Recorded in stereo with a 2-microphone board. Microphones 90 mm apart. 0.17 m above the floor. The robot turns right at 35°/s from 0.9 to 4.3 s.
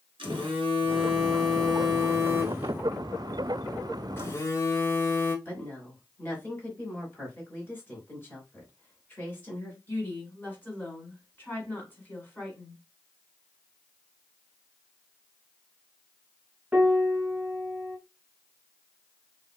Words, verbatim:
But no, nothing could be more perfectly distinct than Chelford, traced in her beauty. Left alone, tried not to feel frightened.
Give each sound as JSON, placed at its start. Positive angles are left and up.
{"t": 0.2, "sound": "a phone buzzing", "azimuth_deg": -85, "distance_m": 1.0}
{"t": 5.5, "sound": "a woman speaking", "side_deg": 20, "distance_m": 1.5}
{"t": 9.9, "sound": "a woman speaking", "side_deg": 20, "distance_m": 1.6}
{"t": 16.7, "sound": "a piano", "side_deg": -15, "distance_m": 0.6}